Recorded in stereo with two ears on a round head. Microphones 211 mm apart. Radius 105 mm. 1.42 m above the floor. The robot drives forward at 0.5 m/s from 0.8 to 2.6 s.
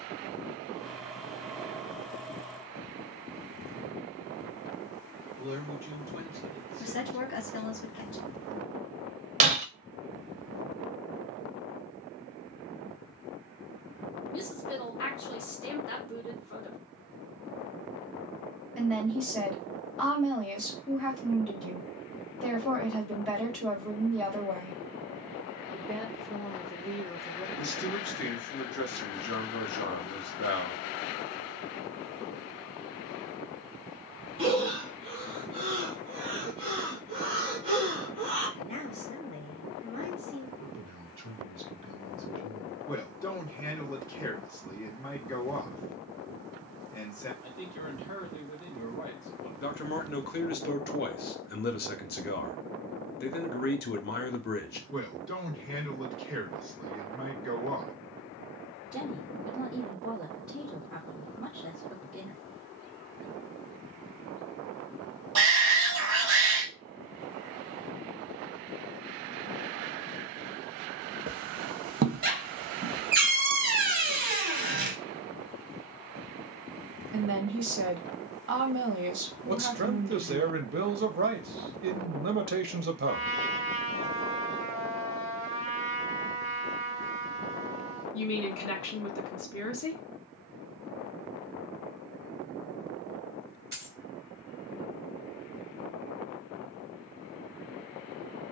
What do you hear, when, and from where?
5.4 s a man speaking: 15° right (ahead or behind), 1.6 m
6.8 s a woman speaking: 55° left (ahead or behind), 1.1 m
9.4 s breaking glass: 30° right (ahead or behind), 0.6 m
14.3 s a woman speaking: 50° left (ahead or behind), 1.4 m
18.8 s a woman speaking: centre (ahead or behind), 1.7 m
25.7 s a woman speaking: centre (ahead or behind), 0.6 m
27.6 s a man speaking: 50° left (ahead or behind), 0.9 m
34.4 s breathing: 25° right (ahead or behind), 1.0 m
38.6 s a woman speaking: 25° left (ahead or behind), 1.1 m
40.6 s a man speaking: 60° right (ahead or behind), 1.2 m
42.9 s a man speaking: 15° left (ahead or behind), 1.1 m
47.4 s a man speaking: 30° left (ahead or behind), 1.3 m
49.6 s a man speaking: 40° left (ahead or behind), 0.6 m
54.9 s a man speaking: centre (ahead or behind), 1.7 m
58.9 s a woman speaking: 5° right (ahead or behind), 1.4 m
65.3 s a shout: 60° right (ahead or behind), 0.8 m
71.3 s a squeak: 35° right (ahead or behind), 0.7 m
77.1 s a woman speaking: 50° right (ahead or behind), 0.8 m
79.5 s a man speaking: 45° right (ahead or behind), 0.7 m
83.0 s a trumpet: 30° right (ahead or behind), 1.0 m
88.1 s a woman speaking: 60° left (ahead or behind), 1.0 m
93.7 s a dropped coin: 15° right (ahead or behind), 2.0 m